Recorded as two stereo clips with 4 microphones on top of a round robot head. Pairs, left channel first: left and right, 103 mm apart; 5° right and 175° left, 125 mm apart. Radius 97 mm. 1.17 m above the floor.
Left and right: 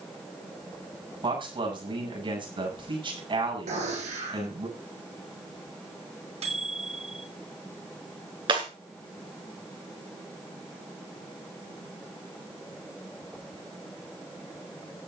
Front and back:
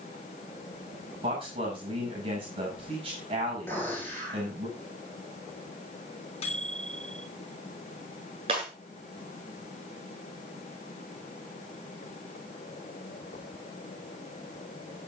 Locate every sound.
1.2 s a man speaking: 130° right, 8.5 m
3.7 s a gunshot: 85° right, 9 m
6.4 s a microwave: 55° right, 3.5 m
8.5 s breaking glass: 130° right, 7 m